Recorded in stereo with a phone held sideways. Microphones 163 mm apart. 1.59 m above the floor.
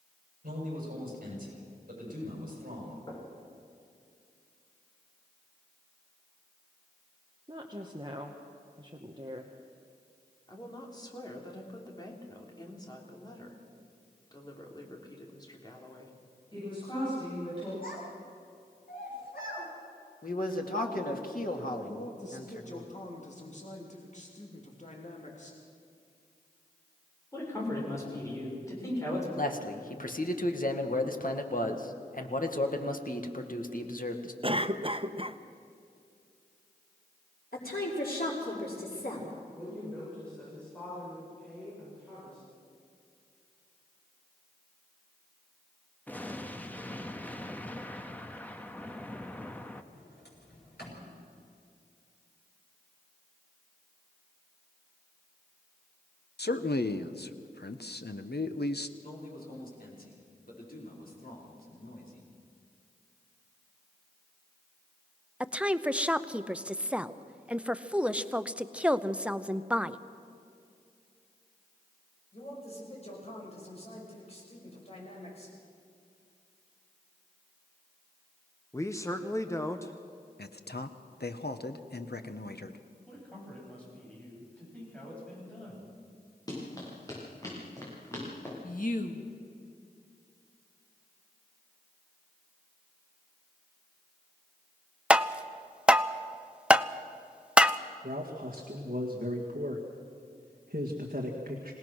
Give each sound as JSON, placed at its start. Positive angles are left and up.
{"t": 0.4, "sound": "a man speaking", "side_deg": -55, "distance_m": 8.5}
{"t": 3.1, "sound": "knocking", "side_deg": 25, "distance_m": 5.5}
{"t": 7.5, "sound": "a woman speaking", "side_deg": -30, "distance_m": 1.2}
{"t": 10.5, "sound": "a woman speaking", "side_deg": 25, "distance_m": 3.5}
{"t": 16.5, "sound": "a woman speaking", "side_deg": 30, "distance_m": 9.0}
{"t": 17.8, "sound": "a child speaking", "side_deg": 60, "distance_m": 8.5}
{"t": 20.2, "sound": "a man speaking", "side_deg": 60, "distance_m": 2.5}
{"t": 21.8, "sound": "a man speaking", "side_deg": 45, "distance_m": 3.0}
{"t": 27.3, "sound": "a man speaking", "side_deg": 20, "distance_m": 7.0}
{"t": 29.4, "sound": "a man speaking", "side_deg": 55, "distance_m": 1.7}
{"t": 34.4, "sound": "a cough", "side_deg": -35, "distance_m": 0.8}
{"t": 37.5, "sound": "a woman speaking", "side_deg": 70, "distance_m": 5.5}
{"t": 39.5, "sound": "a woman speaking", "side_deg": 5, "distance_m": 7.5}
{"t": 46.1, "sound": "an explosion", "side_deg": 10, "distance_m": 1.0}
{"t": 49.9, "sound": "a sliding door", "side_deg": 85, "distance_m": 6.5}
{"t": 56.4, "sound": "a man speaking", "side_deg": 85, "distance_m": 1.0}
{"t": 59.0, "sound": "a man speaking", "side_deg": 65, "distance_m": 4.5}
{"t": 65.4, "sound": "a woman speaking", "side_deg": -5, "distance_m": 0.7}
{"t": 72.3, "sound": "a man speaking", "side_deg": 40, "distance_m": 7.0}
{"t": 78.7, "sound": "a man speaking", "side_deg": 20, "distance_m": 0.9}
{"t": 80.4, "sound": "a man speaking", "side_deg": 80, "distance_m": 1.2}
{"t": 83.1, "sound": "a man speaking", "side_deg": 5, "distance_m": 9.5}
{"t": 86.5, "sound": "running footsteps", "side_deg": 20, "distance_m": 8.0}
{"t": 88.6, "sound": "a woman speaking", "side_deg": 55, "distance_m": 1.9}
{"t": 95.1, "sound": "tapping", "side_deg": -5, "distance_m": 0.5}
{"t": 98.0, "sound": "a man speaking", "side_deg": -60, "distance_m": 1.9}